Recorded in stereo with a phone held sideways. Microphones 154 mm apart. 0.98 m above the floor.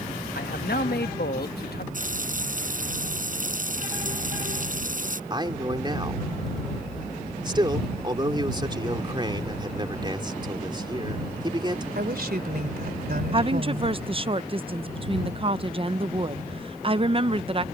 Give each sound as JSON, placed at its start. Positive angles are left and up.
{"t": 0.3, "sound": "a man speaking", "side_deg": 80}
{"t": 1.9, "sound": "a running tap", "side_deg": -55}
{"t": 5.3, "sound": "a man speaking", "side_deg": -30}
{"t": 11.9, "sound": "a woman speaking", "side_deg": -70}
{"t": 13.3, "sound": "a woman speaking", "side_deg": -35}